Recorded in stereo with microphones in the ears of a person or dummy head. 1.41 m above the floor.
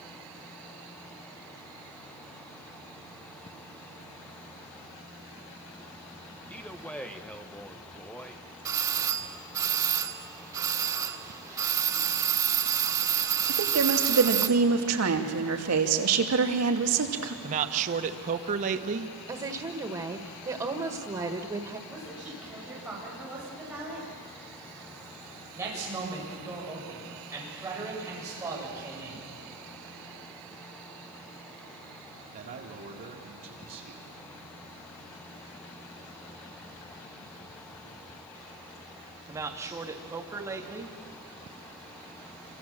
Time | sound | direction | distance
6.5 | a man speaking | 5° left (ahead or behind) | 1.7 m
8.7 | a doorbell | 25° right (ahead or behind) | 1.5 m
13.5 | a woman speaking | 80° right | 2.5 m
17.4 | a man speaking | 40° right (ahead or behind) | 1.4 m
19.3 | a woman speaking | 25° right (ahead or behind) | 1.7 m
21.9 | a woman speaking | 10° right (ahead or behind) | 7.5 m
25.5 | a man speaking | 15° right (ahead or behind) | 8 m
32.3 | a man speaking | 40° right (ahead or behind) | 3.5 m
39.3 | a man speaking | 15° right (ahead or behind) | 2.5 m